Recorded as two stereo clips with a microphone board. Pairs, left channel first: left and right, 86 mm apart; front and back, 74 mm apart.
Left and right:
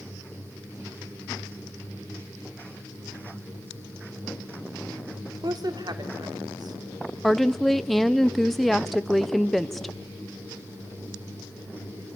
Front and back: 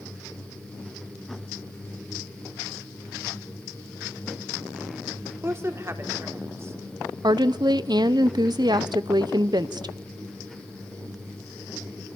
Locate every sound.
5.4 s a woman speaking: 125° right, 3.5 m
7.2 s a woman speaking: straight behind, 0.9 m